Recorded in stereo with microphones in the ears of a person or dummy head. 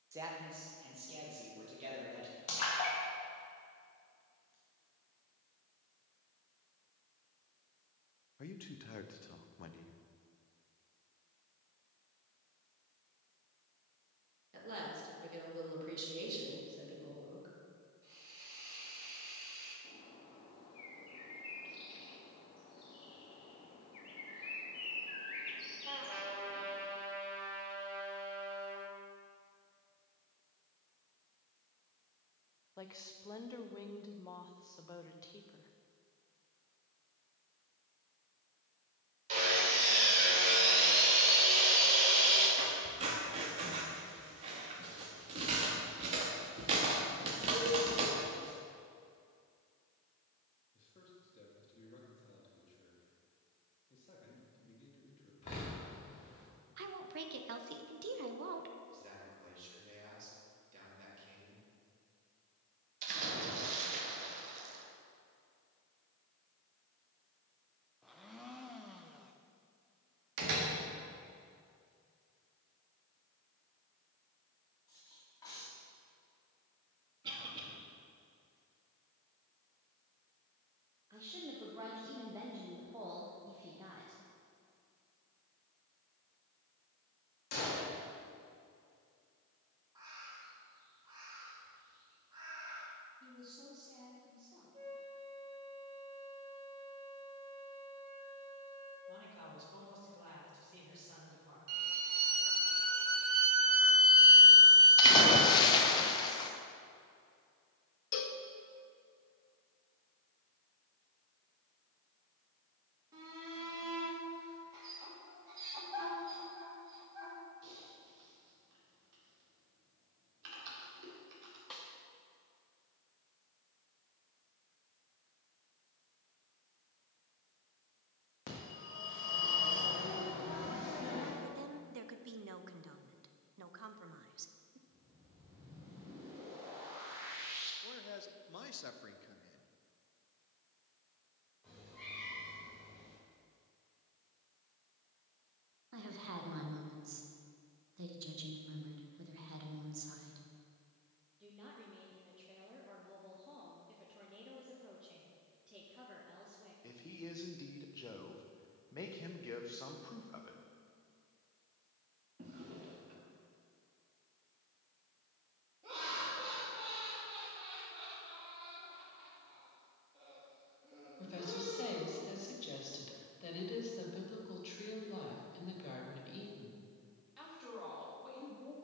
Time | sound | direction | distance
0.1 | a man speaking | 15° right (ahead or behind) | 1.0 m
2.5 | a splash | 35° left (ahead or behind) | 1.6 m
8.4 | a man speaking | 40° left (ahead or behind) | 0.6 m
14.5 | a woman speaking | 45° right (ahead or behind) | 2.5 m
18.0 | a hiss | 15° right (ahead or behind) | 3 m
19.8 | a bird | 30° left (ahead or behind) | 1.1 m
25.9 | a trumpet | 15° right (ahead or behind) | 3 m
32.8 | a woman speaking | 20° left (ahead or behind) | 0.6 m
39.3 | sawing | 40° right (ahead or behind) | 2 m
42.6 | a squeak | 30° right (ahead or behind) | 1.1 m
47.5 | a cowbell | 35° right (ahead or behind) | 2.5 m
50.7 | a man speaking | 35° left (ahead or behind) | 1.6 m
55.4 | a door slam | 35° left (ahead or behind) | 2.5 m
56.8 | a woman speaking | 50° right (ahead or behind) | 0.7 m
58.9 | a man speaking | 45° right (ahead or behind) | 2.5 m
63.0 | a splash | 40° right (ahead or behind) | 1.3 m
68.0 | a blender | centre (ahead or behind) | 0.6 m
70.4 | a door slam | 65° right (ahead or behind) | 1.6 m
74.9 | cutlery clinking | 15° left (ahead or behind) | 2 m
77.2 | a cough | 25° right (ahead or behind) | 2 m
81.1 | a woman speaking | 20° right (ahead or behind) | 0.9 m
87.5 | a gunshot | 50° left (ahead or behind) | 2.5 m
90.0 | a bird | 20° right (ahead or behind) | 1.8 m
93.2 | a woman speaking | 20° right (ahead or behind) | 3 m
94.7 | a flute | 30° right (ahead or behind) | 2.5 m
99.1 | a man speaking | 40° right (ahead or behind) | 2.5 m
101.7 | a violin | 50° right (ahead or behind) | 1.1 m
105.0 | a splash | 30° left (ahead or behind) | 0.8 m
108.1 | a cowbell | 65° left (ahead or behind) | 0.7 m
113.1 | a shout | 15° right (ahead or behind) | 2.5 m
117.6 | typing on a keyboard | 70° right (ahead or behind) | 2 m
121.7 | a snare drum | 5° left (ahead or behind) | 1.2 m
128.5 | a phone ringing | 40° left (ahead or behind) | 1.8 m
131.4 | a woman speaking | 75° right (ahead or behind) | 0.6 m
134.9 | a whoosh | 10° right (ahead or behind) | 1.8 m
137.8 | a man speaking | 75° left (ahead or behind) | 0.5 m
141.6 | a cat meowing | 5° left (ahead or behind) | 2.5 m
145.9 | a woman speaking | 70° right (ahead or behind) | 1.1 m
151.4 | a woman speaking | centre (ahead or behind) | 1.0 m
156.8 | a man speaking | 20° left (ahead or behind) | 0.8 m
162.4 | a drawer | 30° right (ahead or behind) | 1.1 m
165.8 | laughter | 25° right (ahead or behind) | 1.9 m
171.2 | a woman speaking | 45° left (ahead or behind) | 1.9 m
177.4 | a woman speaking | 5° right (ahead or behind) | 2.5 m